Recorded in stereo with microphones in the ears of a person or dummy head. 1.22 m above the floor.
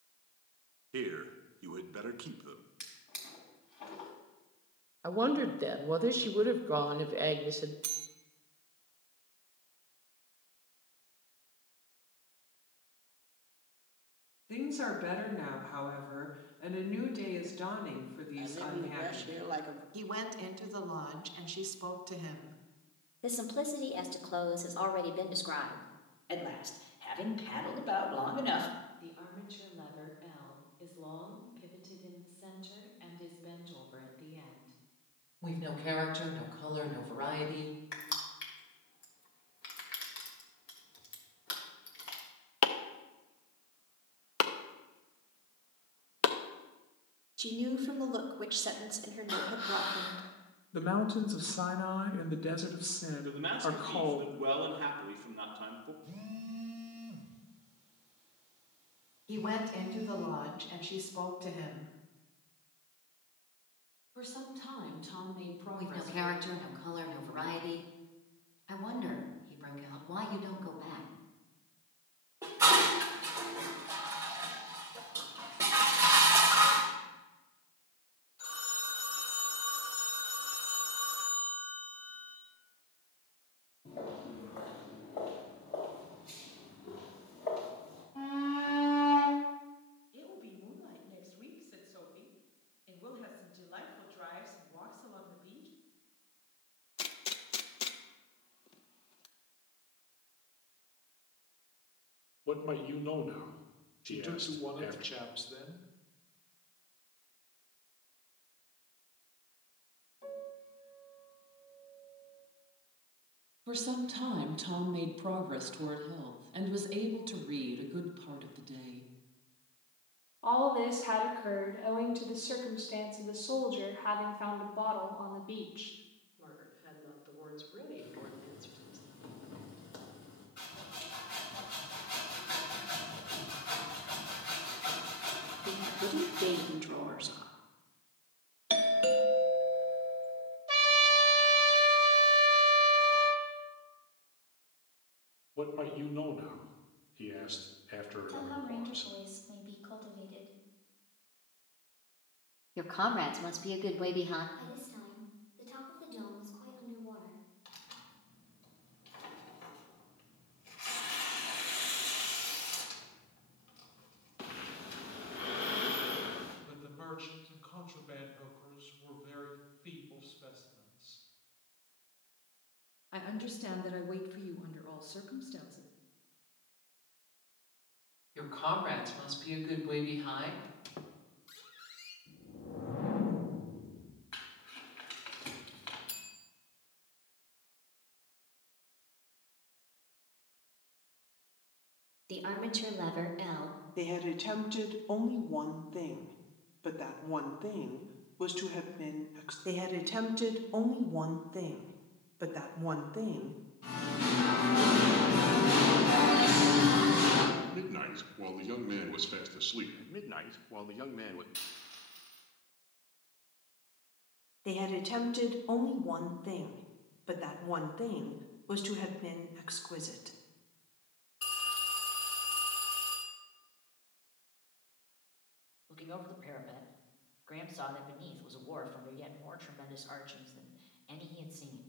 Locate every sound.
0.9 s a man speaking: 80° right, 0.5 m
2.8 s a drawer: 45° left (ahead or behind), 1.8 m
5.0 s a woman speaking: 15° right (ahead or behind), 0.5 m
7.8 s a bell: 65° right (ahead or behind), 0.6 m
14.5 s a woman speaking: 65° left (ahead or behind), 1.4 m
18.4 s a man speaking: 25° right (ahead or behind), 0.6 m
19.9 s a woman speaking: 85° right, 1.1 m
23.2 s a woman speaking: 65° left (ahead or behind), 1.1 m
26.3 s a man speaking: 30° left (ahead or behind), 1.8 m
29.0 s a woman speaking: 45° left (ahead or behind), 1.6 m
35.4 s a woman speaking: 60° left (ahead or behind), 3 m
37.9 s crushing: 65° left (ahead or behind), 1.7 m
42.6 s chopping: 80° left, 0.6 m
47.4 s a woman speaking: 25° right (ahead or behind), 0.8 m
49.3 s breathing: 65° left (ahead or behind), 1.3 m
50.7 s a woman speaking: 70° left (ahead or behind), 0.9 m
53.2 s a man speaking: 55° right (ahead or behind), 0.6 m
56.0 s a phone buzzing: 5° right (ahead or behind), 0.8 m
59.3 s a woman speaking: 50° left (ahead or behind), 2.5 m
64.2 s a woman speaking: 60° left (ahead or behind), 3.5 m
65.8 s a woman speaking: 70° left (ahead or behind), 3 m
72.4 s dishes clattering: 15° right (ahead or behind), 0.7 m
78.4 s a phone ringing: 65° left (ahead or behind), 3.5 m
83.8 s footsteps: 35° left (ahead or behind), 3.5 m; by 88.0 s 60° left (ahead or behind), 2.5 m
88.2 s a shout: 40° left (ahead or behind), 3 m
90.1 s a woman speaking: 65° left (ahead or behind), 3.5 m
97.0 s a gunshot: 30° left (ahead or behind), 0.5 m
102.5 s a man speaking: 80° left, 1.3 m
104.0 s a man speaking: 5° left (ahead or behind), 1.2 m
110.2 s a piano: 45° left (ahead or behind), 3.5 m
113.7 s a woman speaking: 35° right (ahead or behind), 1.1 m
120.4 s a woman speaking: 55° left (ahead or behind), 1.2 m
126.4 s a woman speaking: 50° left (ahead or behind), 3.5 m
128.0 s boiling: 80° left, 2.5 m
130.6 s sawing: 65° left (ahead or behind), 2.5 m
135.7 s a woman speaking: 60° right (ahead or behind), 0.8 m
138.7 s a doorbell: 10° right (ahead or behind), 0.7 m
140.7 s a trumpet: 20° right (ahead or behind), 0.6 m
145.6 s a man speaking: 65° left (ahead or behind), 1.8 m
148.3 s a woman speaking: 45° left (ahead or behind), 2.5 m
152.8 s a woman speaking: 15° left (ahead or behind), 0.6 m
154.5 s a woman speaking: 55° left (ahead or behind), 2.5 m
157.7 s tearing paper: 55° left (ahead or behind), 2 m
164.4 s breathing: 65° left (ahead or behind), 4 m
166.7 s a man speaking: 10° left (ahead or behind), 2 m
173.1 s a woman speaking: 65° left (ahead or behind), 0.9 m
178.3 s a woman speaking: 80° left, 3.5 m
180.6 s a squeak: 65° left (ahead or behind), 0.7 m
182.3 s a whoosh: 50° left (ahead or behind), 0.6 m
184.3 s crumpling: 35° left (ahead or behind), 1.9 m
186.1 s a bell: 40° left (ahead or behind), 0.8 m
192.3 s a woman speaking: 35° right (ahead or behind), 0.6 m
194.0 s a woman speaking: 30° left (ahead or behind), 0.7 m
199.7 s a woman speaking: 15° right (ahead or behind), 0.8 m
203.8 s singing: 60° left (ahead or behind), 3.5 m
207.6 s a man speaking: 30° right (ahead or behind), 0.7 m
209.9 s a man speaking: 20° left (ahead or behind), 0.6 m
211.5 s a dropped coin: 45° left (ahead or behind), 2.5 m
214.7 s a woman speaking: 40° left (ahead or behind), 1.0 m
221.4 s a phone ringing: 70° left (ahead or behind), 2.5 m
225.9 s a man speaking: 40° left (ahead or behind), 1.5 m